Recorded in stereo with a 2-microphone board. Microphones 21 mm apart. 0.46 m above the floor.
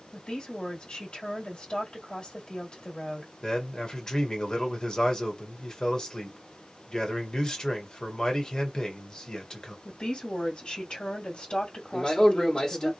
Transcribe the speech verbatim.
With these words she turned and stalked across the field to the road. Then, after dreaming a little with his eyes open, he fell asleep, gathering new strength for mighty campaigns yet to come. With these words she turned and stalked across the field to the road.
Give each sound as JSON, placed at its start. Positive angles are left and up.
{"t": 0.1, "sound": "a woman speaking", "side_deg": 55, "distance_m": 2.0}
{"t": 3.4, "sound": "a man speaking", "side_deg": 40, "distance_m": 1.7}
{"t": 9.8, "sound": "a woman speaking", "side_deg": 65, "distance_m": 2.0}
{"t": 11.9, "sound": "a man speaking", "side_deg": 35, "distance_m": 1.4}